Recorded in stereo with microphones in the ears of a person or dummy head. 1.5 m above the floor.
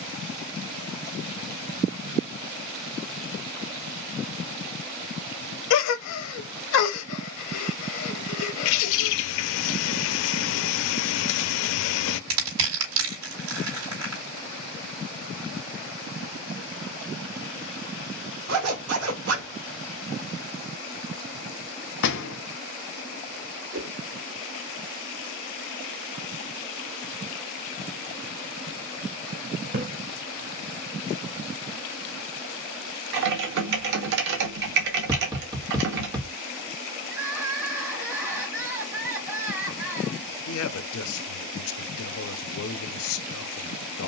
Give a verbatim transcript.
He ever does find which the devil has woven stuff and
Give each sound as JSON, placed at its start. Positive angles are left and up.
{"t": 5.7, "sound": "a gasp", "side_deg": 85, "distance_m": 0.8}
{"t": 8.7, "sound": "a bird", "side_deg": 80, "distance_m": 0.6}
{"t": 12.3, "sound": "crushing", "side_deg": -80, "distance_m": 3.0}
{"t": 18.5, "sound": "a zipper", "side_deg": -80, "distance_m": 1.6}
{"t": 22.0, "sound": "a door slam", "side_deg": 70, "distance_m": 1.5}
{"t": 23.7, "sound": "a whoosh", "side_deg": -65, "distance_m": 0.7}
{"t": 29.7, "sound": "a splash", "side_deg": -50, "distance_m": 1.3}
{"t": 33.1, "sound": "typing on a keyboard", "side_deg": -60, "distance_m": 1.0}
{"t": 35.1, "sound": "tapping", "side_deg": -20, "distance_m": 1.4}
{"t": 37.1, "sound": "crying", "side_deg": -5, "distance_m": 1.5}
{"t": 40.5, "sound": "a man speaking", "side_deg": 75, "distance_m": 0.9}